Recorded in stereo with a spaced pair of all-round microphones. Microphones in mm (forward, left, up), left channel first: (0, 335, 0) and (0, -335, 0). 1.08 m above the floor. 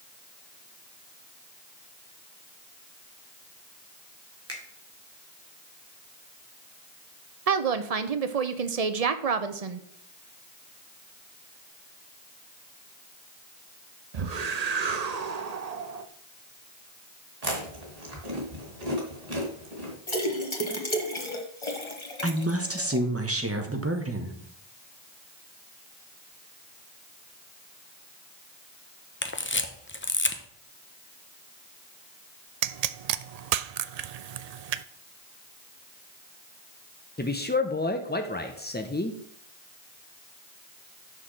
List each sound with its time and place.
4.5 s a finger snap: 20° right (ahead or behind), 2.0 m
7.5 s a woman speaking: 65° right (ahead or behind), 0.8 m
14.1 s a whoosh: 70° right (ahead or behind), 0.8 m
17.4 s chewing: 70° right (ahead or behind), 2 m
20.1 s a splash: 45° left (ahead or behind), 1.4 m
22.2 s a woman speaking: 20° right (ahead or behind), 1.1 m
29.2 s a camera shutter: 20° left (ahead or behind), 0.7 m
32.6 s a pop: 70° right (ahead or behind), 0.5 m
37.2 s a man speaking: 15° left (ahead or behind), 0.7 m